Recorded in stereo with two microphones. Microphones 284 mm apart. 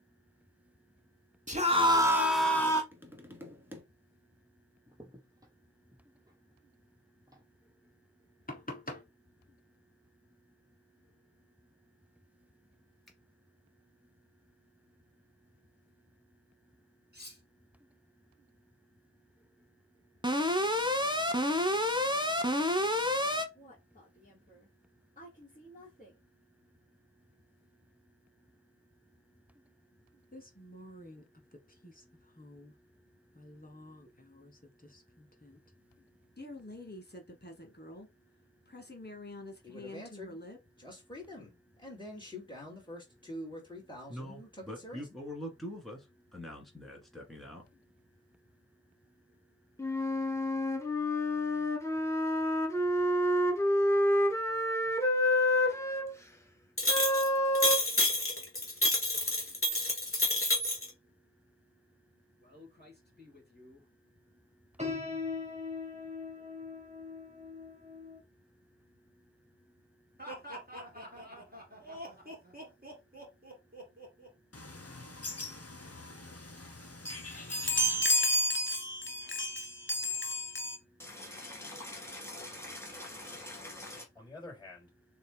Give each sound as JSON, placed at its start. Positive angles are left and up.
{"t": 1.5, "sound": "a scream", "side_deg": -25, "distance_m": 1.2}
{"t": 2.9, "sound": "tapping", "side_deg": -5, "distance_m": 1.1}
{"t": 4.9, "sound": "a crack", "side_deg": -15, "distance_m": 1.2}
{"t": 8.5, "sound": "knocking", "side_deg": 30, "distance_m": 1.2}
{"t": 13.1, "sound": "a finger snap", "side_deg": 0, "distance_m": 2.0}
{"t": 17.1, "sound": "cutlery clinking", "side_deg": -35, "distance_m": 2.0}
{"t": 20.2, "sound": "an alarm", "side_deg": -15, "distance_m": 0.7}
{"t": 23.6, "sound": "a woman speaking", "side_deg": 30, "distance_m": 3.0}
{"t": 30.3, "sound": "a woman speaking", "side_deg": 30, "distance_m": 1.1}
{"t": 36.4, "sound": "a woman speaking", "side_deg": 35, "distance_m": 1.3}
{"t": 39.6, "sound": "a man speaking", "side_deg": 15, "distance_m": 3.0}
{"t": 44.1, "sound": "a man speaking", "side_deg": 0, "distance_m": 1.4}
{"t": 49.8, "sound": "a flute", "side_deg": 10, "distance_m": 1.1}
{"t": 56.8, "sound": "a clink", "side_deg": 50, "distance_m": 1.8}
{"t": 62.4, "sound": "a man speaking", "side_deg": 35, "distance_m": 3.0}
{"t": 64.8, "sound": "a piano", "side_deg": -25, "distance_m": 3.0}
{"t": 70.2, "sound": "laughter", "side_deg": -35, "distance_m": 2.0}
{"t": 74.5, "sound": "a bird", "side_deg": 55, "distance_m": 1.0}
{"t": 77.0, "sound": "a chime", "side_deg": 40, "distance_m": 0.9}
{"t": 81.0, "sound": "boiling", "side_deg": 10, "distance_m": 1.5}
{"t": 84.2, "sound": "a man speaking", "side_deg": 15, "distance_m": 4.0}